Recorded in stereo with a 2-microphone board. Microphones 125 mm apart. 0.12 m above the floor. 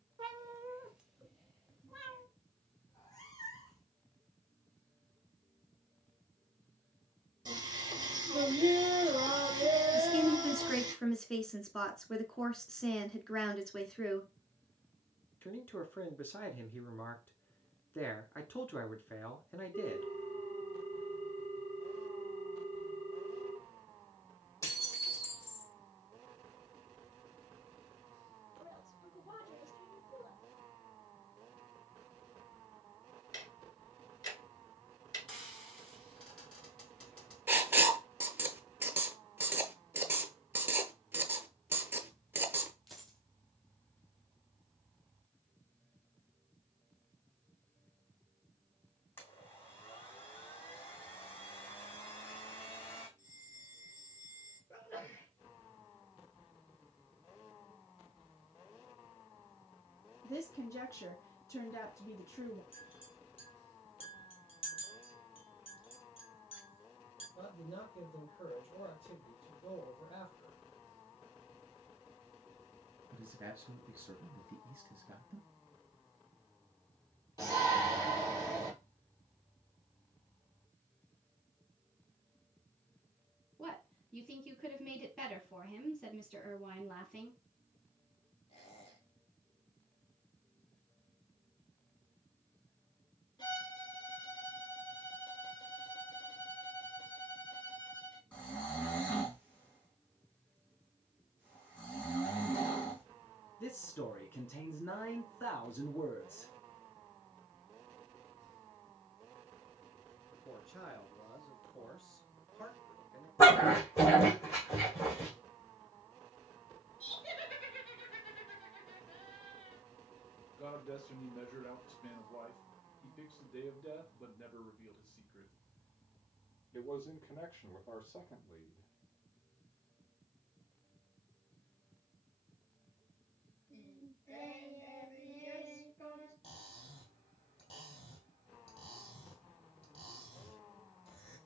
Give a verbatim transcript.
The skin had been scraped from his face in spots where the coarse sand had ground its way through. Turning to a friend beside him, he remarked, "There, I told you I would fail, and I did." This conjecture turned out to be the true one. But did not give them courage or activity to go over after. But is it absolutely certain that the East has got them? What, you think you could have made it better for him? Said Mister Irwine, laughing. This story contains nine thousand words. The poor child was, of course, heartbroken. God of destiny measured out the span of life. He fixed the day of death, but never revealed his secret. It was in connection with our second lead.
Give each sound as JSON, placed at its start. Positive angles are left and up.
{"t": 0.2, "sound": "a cat meowing", "side_deg": -40, "distance_m": 0.7}
{"t": 2.9, "sound": "a cat meowing", "side_deg": 30, "distance_m": 1.0}
{"t": 7.5, "sound": "singing", "side_deg": -35, "distance_m": 0.9}
{"t": 9.9, "sound": "a woman speaking", "side_deg": 5, "distance_m": 1.1}
{"t": 15.4, "sound": "a man speaking", "side_deg": 15, "distance_m": 1.1}
{"t": 19.7, "sound": "a ringtone", "side_deg": 15, "distance_m": 1.0}
{"t": 24.6, "sound": "dishes clattering", "side_deg": 20, "distance_m": 3.5}
{"t": 28.6, "sound": "a woman speaking", "side_deg": 25, "distance_m": 3.5}
{"t": 33.3, "sound": "ticking", "side_deg": 30, "distance_m": 1.4}
{"t": 35.3, "sound": "frying", "side_deg": 5, "distance_m": 3.5}
{"t": 37.5, "sound": "writing", "side_deg": -20, "distance_m": 0.7}
{"t": 42.9, "sound": "a dropped coin", "side_deg": 0, "distance_m": 1.6}
{"t": 49.2, "sound": "a blender", "side_deg": 20, "distance_m": 2.5}
{"t": 53.2, "sound": "a bell", "side_deg": -10, "distance_m": 1.7}
{"t": 54.7, "sound": "a sneeze", "side_deg": 15, "distance_m": 2.0}
{"t": 60.2, "sound": "a woman speaking", "side_deg": 25, "distance_m": 1.1}
{"t": 62.7, "sound": "a clink", "side_deg": 45, "distance_m": 2.0}
{"t": 67.3, "sound": "a man speaking", "side_deg": 45, "distance_m": 2.0}
{"t": 73.1, "sound": "a man speaking", "side_deg": -15, "distance_m": 1.9}
{"t": 77.4, "sound": "a shout", "side_deg": 30, "distance_m": 3.0}
{"t": 83.6, "sound": "a woman speaking", "side_deg": 0, "distance_m": 2.5}
{"t": 88.5, "sound": "a squeak", "side_deg": 45, "distance_m": 2.0}
{"t": 93.4, "sound": "a violin", "side_deg": 35, "distance_m": 1.0}
{"t": 98.3, "sound": "snoring", "side_deg": 10, "distance_m": 3.5}
{"t": 103.6, "sound": "a man speaking", "side_deg": 20, "distance_m": 1.3}
{"t": 110.3, "sound": "a man speaking", "side_deg": 0, "distance_m": 1.7}
{"t": 113.4, "sound": "a dog barking", "side_deg": 20, "distance_m": 3.0}
{"t": 117.0, "sound": "laughter", "side_deg": 5, "distance_m": 4.0}
{"t": 120.6, "sound": "a man speaking", "side_deg": 10, "distance_m": 2.0}
{"t": 126.7, "sound": "a man speaking", "side_deg": 15, "distance_m": 3.5}
{"t": 133.7, "sound": "singing", "side_deg": 20, "distance_m": 1.2}
{"t": 136.4, "sound": "cutlery clinking", "side_deg": 45, "distance_m": 2.5}